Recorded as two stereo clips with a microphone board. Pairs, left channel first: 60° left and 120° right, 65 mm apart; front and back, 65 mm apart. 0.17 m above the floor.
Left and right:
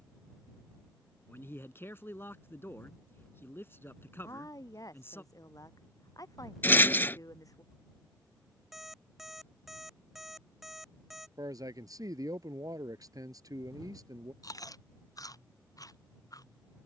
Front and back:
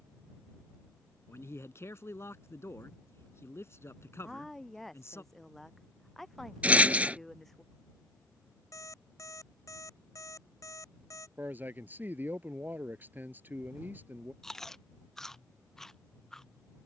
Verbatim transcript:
When he had carefully locked the door, he lifted up the cover. Ah, yes, and says Ill Luck. I find things to do in this world. As far as I can see, the open water extends to an east and west.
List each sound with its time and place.
1.3 s a man speaking: 25° left
4.2 s a woman speaking: 90° left
6.6 s a rattle: 115° left
8.7 s an alarm clock: 35° right
11.4 s a man speaking: 120° right
14.4 s chewing: 85° left